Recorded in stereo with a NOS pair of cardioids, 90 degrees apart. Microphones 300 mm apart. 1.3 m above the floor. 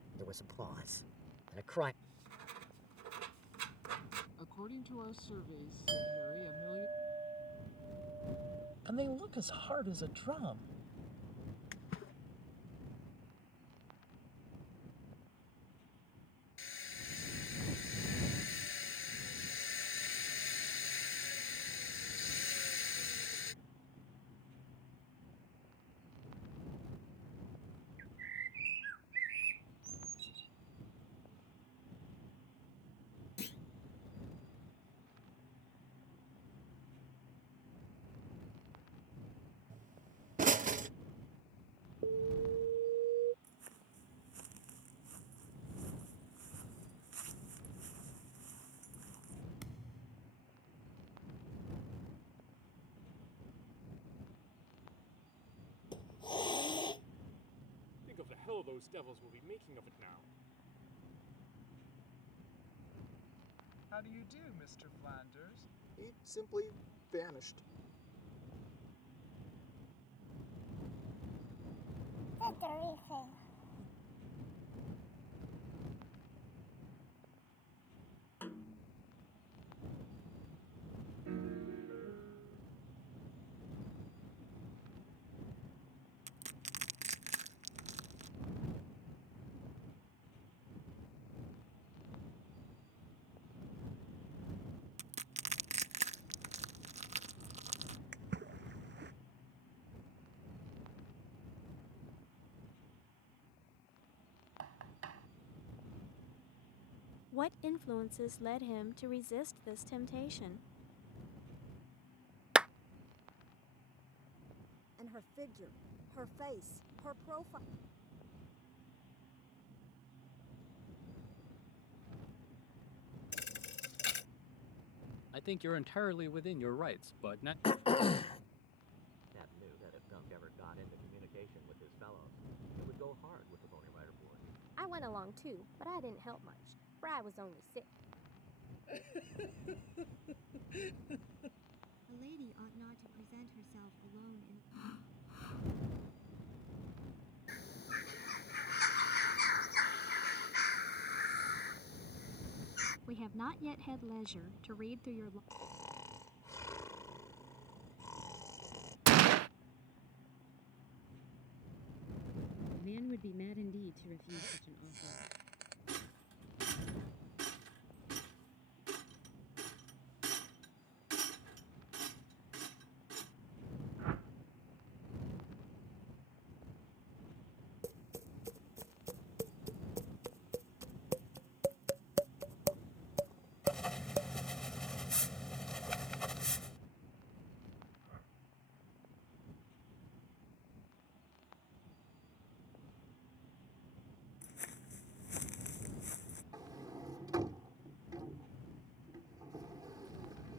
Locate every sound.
0.2 s a man speaking: 15° right; by 1.9 s straight ahead
2.0 s writing: 65° right
4.4 s a woman speaking: 15° left
5.9 s a clink: 20° right
8.8 s a woman speaking: 15° right
11.7 s a splash: 45° left
16.6 s hammering: 40° left
28.0 s a bird: 45° right
33.4 s a clunk: 35° left
39.7 s a pop: 25° right
42.0 s an alarm: 50° right
43.4 s footsteps: 55° right
49.6 s a thud: straight ahead
55.9 s a hiss: 15° left
58.1 s a man speaking: 25° right
63.9 s a woman speaking: 65° left
66.0 s a woman speaking: 10° left
72.4 s a child speaking: 5° left
78.4 s a snare drum: 5° left
81.2 s a piano: 60° right
86.3 s crushing: 25° right
95.0 s crushing: 25° right
98.1 s a splash: 35° right
104.6 s knocking: 55° right
107.3 s a woman speaking: 65° left
112.5 s a clap: 5° right
115.0 s a woman speaking: 10° right
123.3 s a thud: 40° left
125.3 s a man speaking: 65° left
127.6 s throat clearing: 20° left
129.3 s a man speaking: 65° right
134.8 s a woman speaking: 10° right
138.9 s a giggle: 25° left
142.1 s a woman speaking: 35° right
144.7 s sawing: 60° left
147.5 s a bird: 35° left
153.1 s a woman speaking: straight ahead
155.5 s snoring: 10° left
159.1 s a gunshot: 60° right
162.8 s a woman speaking: 25° left
164.3 s a squeak: 35° right
165.9 s a rattle: 50° right
174.0 s a whoosh: 55° right
177.8 s tapping: 10° right
183.6 s writing: straight ahead
188.0 s a whoosh: 45° right
194.4 s footsteps: 35° left
196.5 s a sliding door: 10° right